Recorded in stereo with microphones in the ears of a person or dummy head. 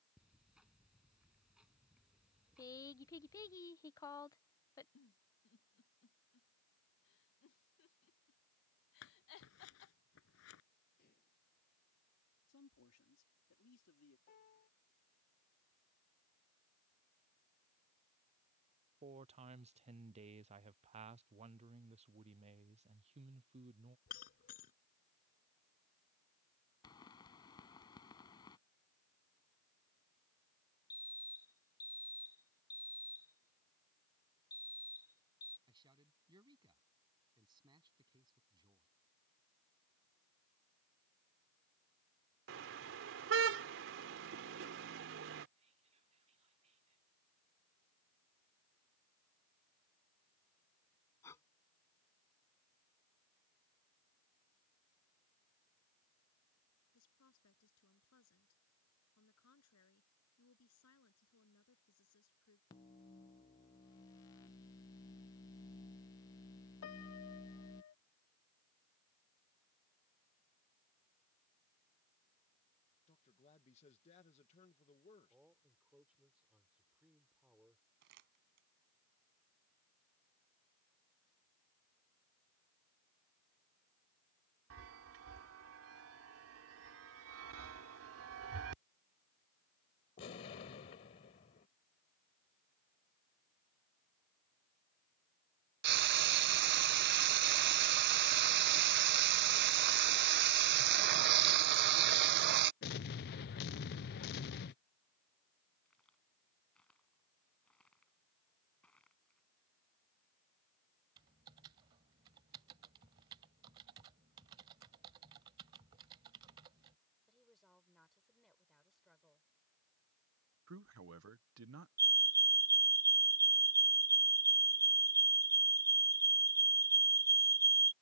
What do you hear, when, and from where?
0.2 s ticking: 10° right (ahead or behind)
2.6 s a woman speaking: 20° left (ahead or behind)
5.0 s a giggle: 65° left (ahead or behind)
9.0 s scissors: 65° left (ahead or behind)
11.0 s dishes clattering: 50° left (ahead or behind)
12.5 s a man speaking: 85° left
14.3 s a piano: 45° left (ahead or behind)
19.0 s a man speaking: 30° right (ahead or behind)
24.1 s breaking glass: 40° left (ahead or behind)
26.8 s a pop: 25° left (ahead or behind)
30.9 s a fire alarm: 80° left
35.7 s a man speaking: 30° right (ahead or behind)
42.5 s a car horn: 55° right (ahead or behind)
45.6 s whispering: 35° right (ahead or behind)
51.2 s breathing: 10° left (ahead or behind)
56.9 s a woman speaking: 80° left
62.7 s a microwave: 20° left (ahead or behind)
66.8 s a piano: 75° left (ahead or behind)
73.1 s a man speaking: 35° left (ahead or behind)
75.3 s a man speaking: 5° right (ahead or behind)
78.0 s crumpling: 55° right (ahead or behind)
84.7 s a chime: 70° right (ahead or behind)
90.2 s an explosion: 25° left (ahead or behind)
95.8 s frying: 60° right (ahead or behind)
102.8 s an explosion: 50° left (ahead or behind)
105.8 s a crack: 10° left (ahead or behind)
111.2 s typing on a keyboard: 20° right (ahead or behind)
117.3 s a woman speaking: centre (ahead or behind)
120.7 s a man speaking: 75° right (ahead or behind)
122.0 s a fire alarm: 20° right (ahead or behind)